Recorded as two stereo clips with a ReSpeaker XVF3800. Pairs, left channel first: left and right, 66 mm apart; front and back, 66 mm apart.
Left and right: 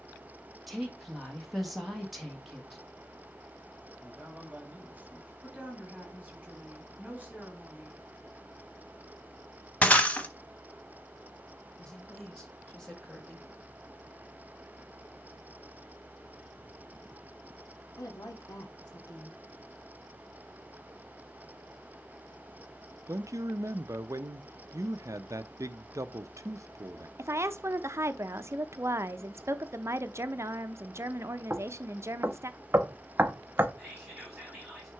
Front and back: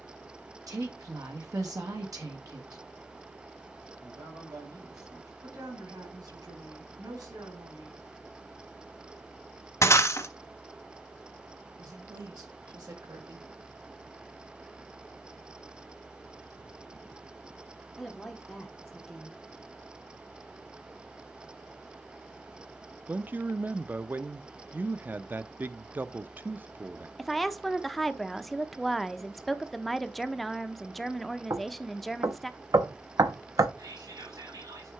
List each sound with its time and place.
0.7 s a woman speaking: straight behind, 1.5 m
4.0 s a man speaking: 160° right, 6 m
5.4 s a woman speaking: 165° right, 6 m
9.8 s breaking glass: 25° left, 1.1 m
11.8 s a woman speaking: 170° left, 3 m
18.0 s a woman speaking: 95° left, 1.6 m
23.1 s a man speaking: 120° right, 0.6 m
27.2 s a woman speaking: 85° right, 0.7 m
31.5 s knocking: 150° right, 0.7 m
33.8 s whispering: 175° right, 6 m